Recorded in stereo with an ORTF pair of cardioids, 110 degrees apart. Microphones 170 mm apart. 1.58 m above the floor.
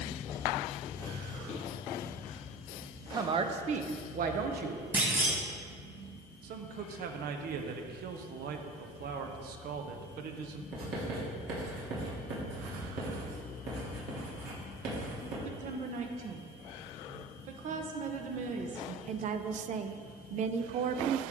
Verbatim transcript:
Come, Art, speak. Why don't you? Some cooks have an idea that it kills the life of a flour to scald it, but it isn't. September nineteenth. The class met at a maze. And I will say, many poor people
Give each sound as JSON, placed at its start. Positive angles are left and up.
{"t": 3.1, "sound": "a woman speaking", "azimuth_deg": -25, "distance_m": 0.7}
{"t": 4.9, "sound": "a clunk", "azimuth_deg": -15, "distance_m": 1.9}
{"t": 6.4, "sound": "a man speaking", "azimuth_deg": -65, "distance_m": 1.0}
{"t": 10.7, "sound": "writing", "azimuth_deg": -70, "distance_m": 3.0}
{"t": 15.4, "sound": "a woman speaking", "azimuth_deg": -50, "distance_m": 1.1}
{"t": 19.1, "sound": "a woman speaking", "azimuth_deg": -45, "distance_m": 0.5}